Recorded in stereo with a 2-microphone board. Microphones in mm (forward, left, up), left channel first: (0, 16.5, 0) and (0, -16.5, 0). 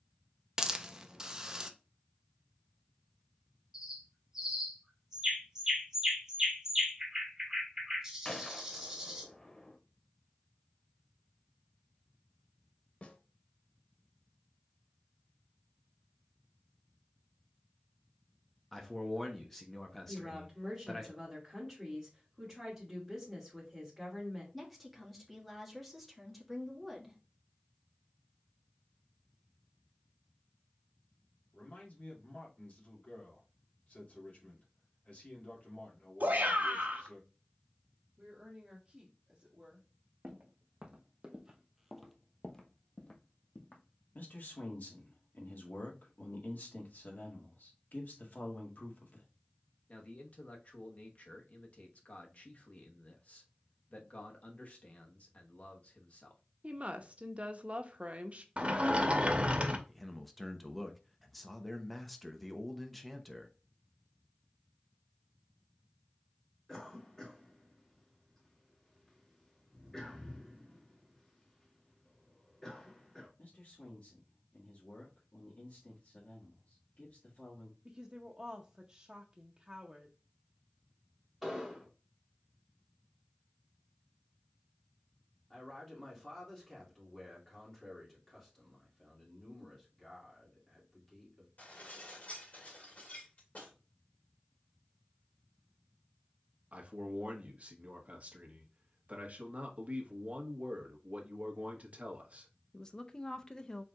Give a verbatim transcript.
He robbed merchants of other countries who tried to do business with his government. mister Swainson, in his work on the instincts of animals, gives the following proof of it. He must and does love her, I am sure. The animals turned to look and saw their master, the old enchanter. mister Swainson, in his work on the instincts of animals, gives the following. Because they were all such shocking cowards. I arrived at my father's capital where, contrary to custom, I found a numerous guard at the gate of... I forewarn you, Signor Pastrini, that I shall not believe one word of what you are going to tell us. He was looking off to the hill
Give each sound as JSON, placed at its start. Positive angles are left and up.
{"t": 0.6, "sound": "a hiss", "side_deg": -20, "distance_m": 0.6}
{"t": 3.7, "sound": "a bird", "side_deg": -15, "distance_m": 2.5}
{"t": 8.2, "sound": "a gunshot", "side_deg": 20, "distance_m": 0.7}
{"t": 13.0, "sound": "a snare drum", "side_deg": 45, "distance_m": 0.8}
{"t": 18.7, "sound": "a man speaking", "side_deg": 10, "distance_m": 0.7}
{"t": 20.1, "sound": "a woman speaking", "side_deg": -5, "distance_m": 2.0}
{"t": 24.5, "sound": "a woman speaking", "side_deg": 0, "distance_m": 1.5}
{"t": 31.5, "sound": "a man speaking", "side_deg": 50, "distance_m": 2.0}
{"t": 36.2, "sound": "a shout", "side_deg": -75, "distance_m": 1.3}
{"t": 38.2, "sound": "a woman speaking", "side_deg": -35, "distance_m": 1.7}
{"t": 40.2, "sound": "footsteps", "side_deg": -45, "distance_m": 1.6}
{"t": 44.1, "sound": "a man speaking", "side_deg": 75, "distance_m": 1.6}
{"t": 49.9, "sound": "a man speaking", "side_deg": 50, "distance_m": 1.1}
{"t": 56.6, "sound": "a woman speaking", "side_deg": -40, "distance_m": 0.8}
{"t": 58.6, "sound": "a sliding door", "side_deg": -40, "distance_m": 0.8}
{"t": 59.9, "sound": "a man speaking", "side_deg": 5, "distance_m": 0.7}
{"t": 66.7, "sound": "a cough", "side_deg": 15, "distance_m": 2.0}
{"t": 73.4, "sound": "a man speaking", "side_deg": 55, "distance_m": 1.7}
{"t": 77.8, "sound": "a woman speaking", "side_deg": -20, "distance_m": 0.6}
{"t": 81.4, "sound": "an explosion", "side_deg": 0, "distance_m": 2.0}
{"t": 85.5, "sound": "a man speaking", "side_deg": 10, "distance_m": 2.5}
{"t": 91.6, "sound": "dishes clattering", "side_deg": 55, "distance_m": 2.5}
{"t": 96.7, "sound": "a man speaking", "side_deg": -45, "distance_m": 1.3}
{"t": 102.7, "sound": "a woman speaking", "side_deg": 25, "distance_m": 0.5}